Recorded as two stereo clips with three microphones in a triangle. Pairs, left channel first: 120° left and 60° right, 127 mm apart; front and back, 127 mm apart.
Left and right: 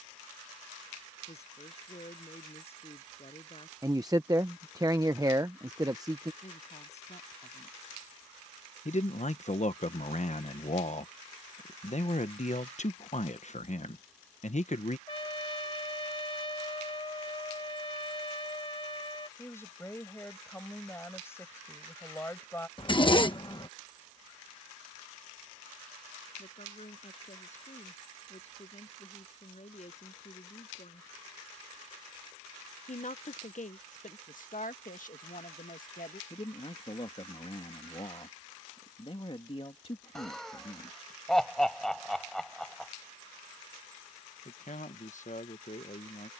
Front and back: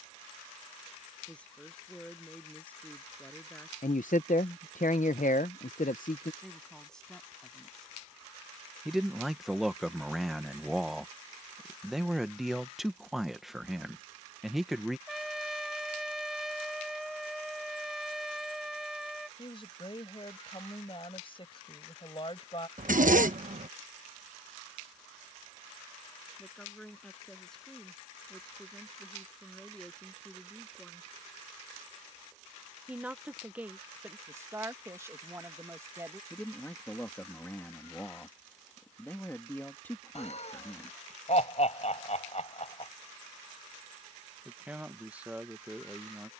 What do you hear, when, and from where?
1.3 s a woman speaking: 80° left; by 3.7 s 75° left
3.8 s a man speaking: 5° left
6.4 s a woman speaking: 85° left
8.8 s a man speaking: 90° left
15.1 s a trumpet: 95° left
19.4 s a woman speaking: 50° left
22.8 s a zipper: 170° left
26.4 s a woman speaking: 85° left
32.9 s a woman speaking: 100° left
34.3 s a woman speaking: 110° left
36.3 s a man speaking: 75° left
40.1 s laughter: 35° left
44.5 s a man speaking: 100° left